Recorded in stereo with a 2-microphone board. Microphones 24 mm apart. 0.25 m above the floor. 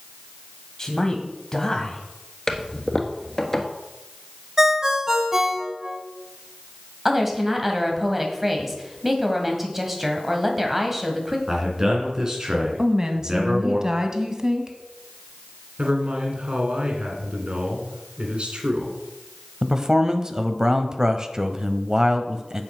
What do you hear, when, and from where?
0.8 s a man speaking: 30° left (ahead or behind), 1.8 m
2.5 s a toilet flushing: 15° left (ahead or behind), 1.4 m
4.6 s a ringtone: 25° right (ahead or behind), 1.2 m
7.0 s a woman speaking: 5° right (ahead or behind), 1.8 m
11.5 s a man speaking: 20° right (ahead or behind), 3.5 m
12.8 s a woman speaking: 30° right (ahead or behind), 1.5 m
15.8 s a man speaking: 55° right (ahead or behind), 2.5 m
19.6 s a man speaking: 25° right (ahead or behind), 1.0 m